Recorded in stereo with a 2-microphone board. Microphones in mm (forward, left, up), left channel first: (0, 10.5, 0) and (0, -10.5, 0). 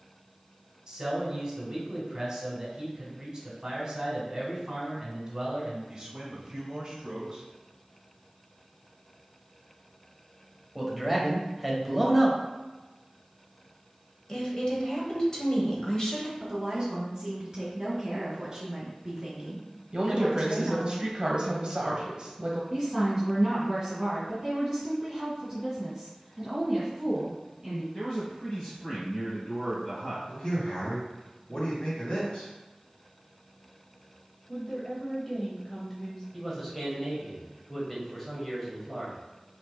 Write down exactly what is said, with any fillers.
Selwyn used the weekly press so that he could reach the fireside of every farmer and the dweller in... You swim a few more strokes. Well, the dragon had blown up. If it had happened to me, I should have... But the wise woman seemed to take no care of what she might be thinking. The only difference is that the streetcars have massages. Like a... These signs were not works of art, but they were distinctly helpful to business. And only a fool in... There was a pretty spring near the door of the hut. Look here, Harry. What do you think of this? Would there ever again come to him? He was a Scandinavian who had been for some years in Florida.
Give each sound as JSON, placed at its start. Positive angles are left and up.
{"t": 0.9, "sound": "a man speaking", "side_deg": -20, "distance_m": 1.7}
{"t": 5.9, "sound": "a man speaking", "side_deg": -20, "distance_m": 1.0}
{"t": 10.8, "sound": "a man speaking", "side_deg": -5, "distance_m": 1.0}
{"t": 14.3, "sound": "a woman speaking", "side_deg": 30, "distance_m": 1.1}
{"t": 16.4, "sound": "a woman speaking", "side_deg": -25, "distance_m": 1.2}
{"t": 19.9, "sound": "a woman speaking", "side_deg": -40, "distance_m": 1.2}
{"t": 22.7, "sound": "a woman speaking", "side_deg": -30, "distance_m": 1.5}
{"t": 27.9, "sound": "a man speaking", "side_deg": 30, "distance_m": 1.9}
{"t": 30.3, "sound": "a man speaking", "side_deg": 45, "distance_m": 1.9}
{"t": 34.5, "sound": "a woman speaking", "side_deg": 20, "distance_m": 0.9}
{"t": 36.3, "sound": "a man speaking", "side_deg": 10, "distance_m": 1.2}